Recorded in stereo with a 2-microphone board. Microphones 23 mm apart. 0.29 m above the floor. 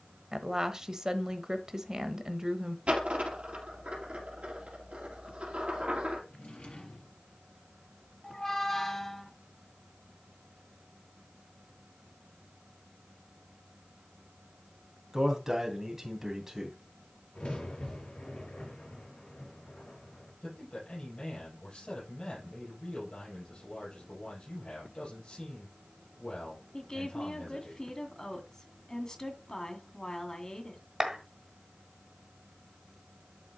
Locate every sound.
0.3 s a woman speaking: 25° right (ahead or behind), 1.0 m
2.9 s a dropped coin: 60° right (ahead or behind), 3 m
6.3 s a drawer: 65° left (ahead or behind), 3.5 m
8.2 s a squeak: 20° left (ahead or behind), 1.0 m
15.1 s a man speaking: 15° right (ahead or behind), 2.5 m
17.4 s a crack: 65° left (ahead or behind), 6 m
20.4 s a man speaking: 50° left (ahead or behind), 6.5 m
26.7 s a woman speaking: 30° left (ahead or behind), 2 m
31.0 s a clap: 25° right (ahead or behind), 1.6 m